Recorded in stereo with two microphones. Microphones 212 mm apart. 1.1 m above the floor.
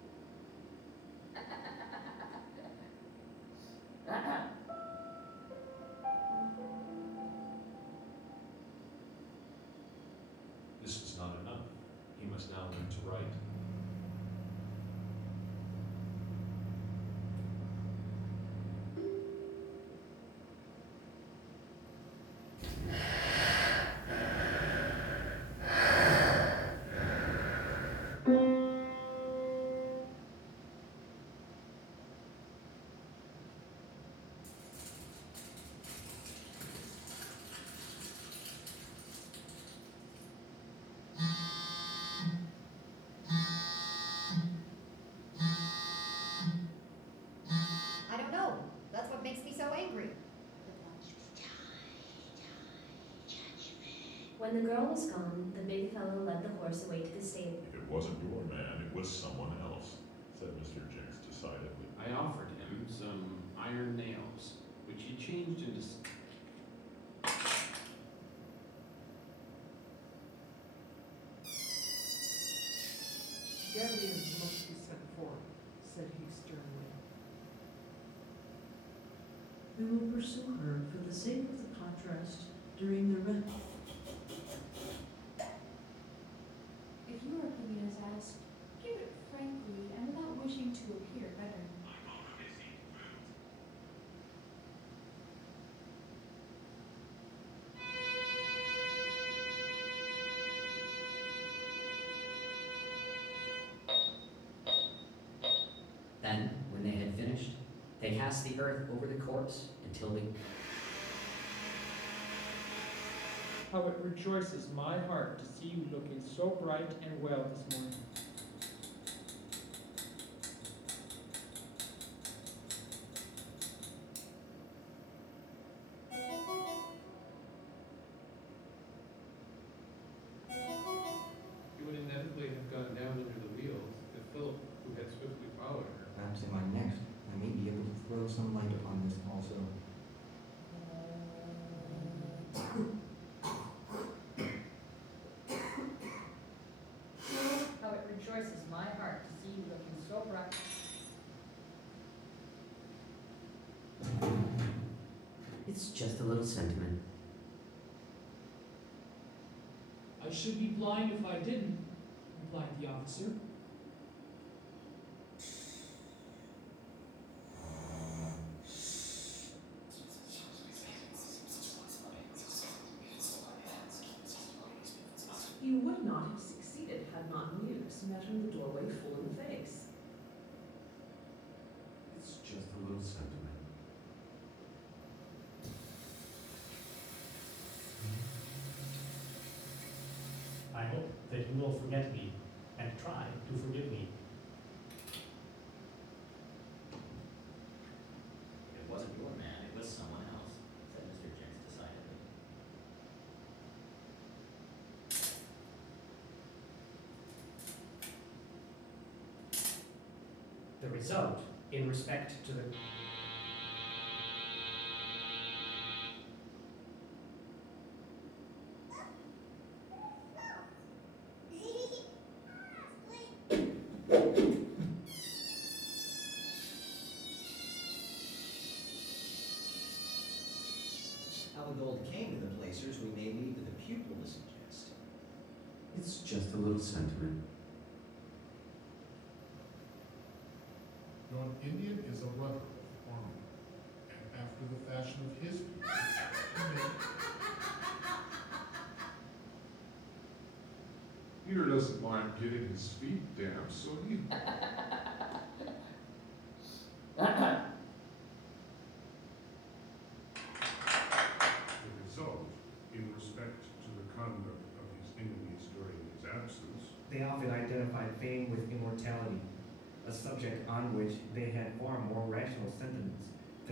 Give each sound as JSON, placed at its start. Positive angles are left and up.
{"t": 1.3, "sound": "laughter", "side_deg": 65, "distance_m": 1.4}
{"t": 4.7, "sound": "a piano", "side_deg": -5, "distance_m": 0.9}
{"t": 10.8, "sound": "a man speaking", "side_deg": 30, "distance_m": 1.0}
{"t": 12.7, "sound": "a microwave", "side_deg": 55, "distance_m": 1.0}
{"t": 19.0, "sound": "a ringtone", "side_deg": 70, "distance_m": 0.7}
{"t": 22.6, "sound": "breathing", "side_deg": -45, "distance_m": 0.7}
{"t": 28.2, "sound": "a piano", "side_deg": 40, "distance_m": 1.3}
{"t": 34.4, "sound": "crumpling", "side_deg": 45, "distance_m": 1.3}
{"t": 41.1, "sound": "a phone buzzing", "side_deg": 50, "distance_m": 1.5}
{"t": 48.1, "sound": "a woman speaking", "side_deg": -40, "distance_m": 0.6}
{"t": 51.0, "sound": "whispering", "side_deg": 50, "distance_m": 0.6}
{"t": 54.4, "sound": "a woman speaking", "side_deg": 10, "distance_m": 1.2}
{"t": 57.6, "sound": "a man speaking", "side_deg": 30, "distance_m": 0.6}
{"t": 62.0, "sound": "a man speaking", "side_deg": 60, "distance_m": 1.1}
{"t": 66.0, "sound": "crushing", "side_deg": 10, "distance_m": 0.8}
{"t": 71.4, "sound": "a squeak", "side_deg": -35, "distance_m": 0.5}
{"t": 73.6, "sound": "a woman speaking", "side_deg": 35, "distance_m": 0.6}
{"t": 79.8, "sound": "a woman speaking", "side_deg": 80, "distance_m": 1.2}
{"t": 83.5, "sound": "chopping", "side_deg": 65, "distance_m": 1.5}
{"t": 85.4, "sound": "dripping", "side_deg": 80, "distance_m": 1.4}
{"t": 87.1, "sound": "a woman speaking", "side_deg": 25, "distance_m": 1.4}
{"t": 91.8, "sound": "whispering", "side_deg": 45, "distance_m": 1.2}
{"t": 97.8, "sound": "a violin", "side_deg": -5, "distance_m": 1.3}
{"t": 103.9, "sound": "an alarm", "side_deg": -25, "distance_m": 0.7}
{"t": 106.2, "sound": "a man speaking", "side_deg": 35, "distance_m": 1.2}
{"t": 110.3, "sound": "a blender", "side_deg": 60, "distance_m": 1.2}
{"t": 113.7, "sound": "a woman speaking", "side_deg": 30, "distance_m": 0.5}
{"t": 117.7, "sound": "ticking", "side_deg": -5, "distance_m": 0.7}
{"t": 124.2, "sound": "scissors", "side_deg": -65, "distance_m": 0.7}
{"t": 126.1, "sound": "a ringtone", "side_deg": 35, "distance_m": 0.6}
{"t": 131.8, "sound": "a man speaking", "side_deg": 45, "distance_m": 0.9}
{"t": 136.2, "sound": "a man speaking", "side_deg": -30, "distance_m": 0.6}
{"t": 140.6, "sound": "singing", "side_deg": -15, "distance_m": 0.8}
{"t": 142.5, "sound": "throat clearing", "side_deg": 60, "distance_m": 1.5}
{"t": 147.8, "sound": "a woman speaking", "side_deg": 60, "distance_m": 1.2}
{"t": 150.5, "sound": "cutlery clinking", "side_deg": 50, "distance_m": 0.9}
{"t": 154.0, "sound": "a drawer", "side_deg": -15, "distance_m": 0.6}
{"t": 155.7, "sound": "a man speaking", "side_deg": -5, "distance_m": 0.7}
{"t": 160.2, "sound": "a woman speaking", "side_deg": 35, "distance_m": 1.4}
{"t": 165.4, "sound": "snoring", "side_deg": 70, "distance_m": 1.5}
{"t": 169.9, "sound": "whispering", "side_deg": 25, "distance_m": 1.2}
{"t": 175.6, "sound": "a woman speaking", "side_deg": 40, "distance_m": 1.1}
{"t": 182.1, "sound": "a man speaking", "side_deg": 10, "distance_m": 1.4}
{"t": 185.6, "sound": "singing", "side_deg": 50, "distance_m": 1.1}
{"t": 190.7, "sound": "a man speaking", "side_deg": -5, "distance_m": 1.5}
{"t": 194.9, "sound": "crushing", "side_deg": 55, "distance_m": 1.1}
{"t": 196.9, "sound": "footsteps", "side_deg": 45, "distance_m": 1.5}
{"t": 198.7, "sound": "a man speaking", "side_deg": 55, "distance_m": 1.0}
{"t": 205.1, "sound": "a camera shutter", "side_deg": 75, "distance_m": 0.8}
{"t": 210.8, "sound": "a man speaking", "side_deg": 40, "distance_m": 1.1}
{"t": 212.7, "sound": "a buzzer", "side_deg": 55, "distance_m": 1.2}
{"t": 218.9, "sound": "a child speaking", "side_deg": -30, "distance_m": 0.5}
{"t": 223.5, "sound": "a whoosh", "side_deg": -60, "distance_m": 0.5}
{"t": 225.1, "sound": "a squeak", "side_deg": 30, "distance_m": 0.6}
{"t": 231.5, "sound": "a man speaking", "side_deg": 35, "distance_m": 1.3}
{"t": 235.9, "sound": "a man speaking", "side_deg": 15, "distance_m": 1.0}
{"t": 241.3, "sound": "a man speaking", "side_deg": 75, "distance_m": 1.7}
{"t": 245.8, "sound": "laughter", "side_deg": 50, "distance_m": 1.4}
{"t": 251.4, "sound": "a man speaking", "side_deg": 60, "distance_m": 1.3}
{"t": 254.3, "sound": "laughter", "side_deg": 30, "distance_m": 0.6}
{"t": 260.4, "sound": "a clap", "side_deg": -10, "distance_m": 1.4}
{"t": 261.8, "sound": "a man speaking", "side_deg": 65, "distance_m": 1.8}
{"t": 267.1, "sound": "a man speaking", "side_deg": -55, "distance_m": 1.0}